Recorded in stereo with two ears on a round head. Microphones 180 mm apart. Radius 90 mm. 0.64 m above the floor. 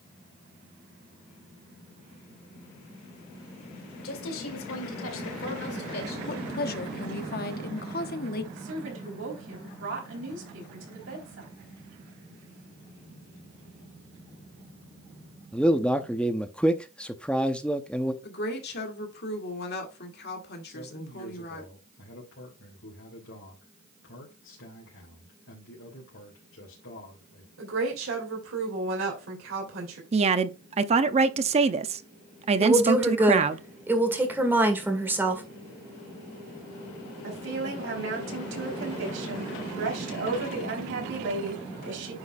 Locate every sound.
4.0 s a woman speaking: 70° left (ahead or behind), 2.5 m; by 6.2 s 50° left (ahead or behind), 2 m
6.3 s a woman speaking: 50° left (ahead or behind), 0.8 m
8.5 s a woman speaking: 70° right (ahead or behind), 4 m
15.5 s a man speaking: 5° left (ahead or behind), 0.7 m
18.2 s a woman speaking: 55° left (ahead or behind), 1.9 m
20.6 s a man speaking: 65° left (ahead or behind), 3 m
27.6 s a woman speaking: 70° right (ahead or behind), 2.5 m
30.1 s a woman speaking: 30° right (ahead or behind), 0.6 m
32.6 s a woman speaking: 10° right (ahead or behind), 1.7 m
37.2 s a woman speaking: 70° right (ahead or behind), 3.5 m